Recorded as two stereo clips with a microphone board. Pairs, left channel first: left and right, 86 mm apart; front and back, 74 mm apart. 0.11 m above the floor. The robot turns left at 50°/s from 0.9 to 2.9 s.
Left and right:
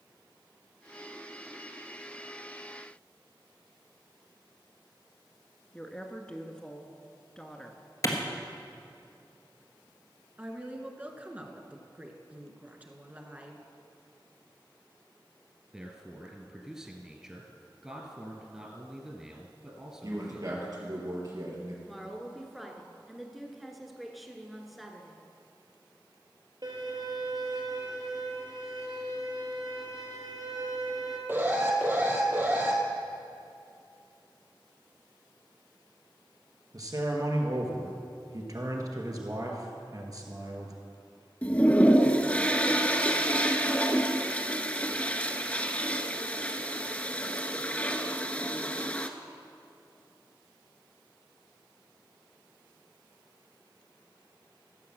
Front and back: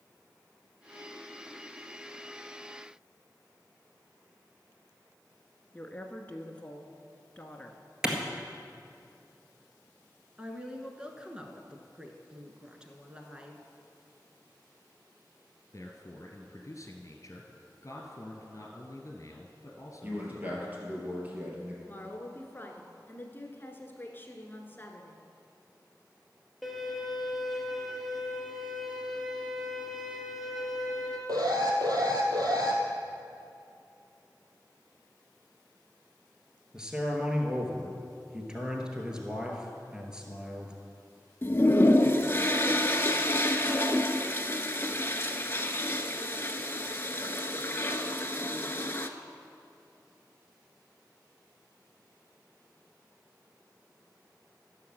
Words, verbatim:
Your ever dutiful daughter. I really hope they'll come out of the Great Blue Grotto alive. Therefore, in producing nature, God formed not only the male, but also you went back to the work he had made. Tomorrow will be Friday, and the Duke has his great shooting on Saturday. The ceremony over, he turned to his wife and smiled.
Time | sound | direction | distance
5.7 | a woman speaking | 25° left | 1.1 m
8.0 | a clap | 105° left | 1.8 m
10.4 | a woman speaking | 125° right | 1.2 m
15.7 | a man speaking | 10° right | 1.5 m
20.0 | a man speaking | 120° right | 3 m
21.9 | a woman speaking | straight ahead | 1.3 m
26.6 | a violin | 90° right | 1.9 m
31.3 | an alarm | 155° right | 1.9 m
36.7 | a man speaking | 105° right | 1.9 m
41.4 | a toilet flushing | 30° left | 0.7 m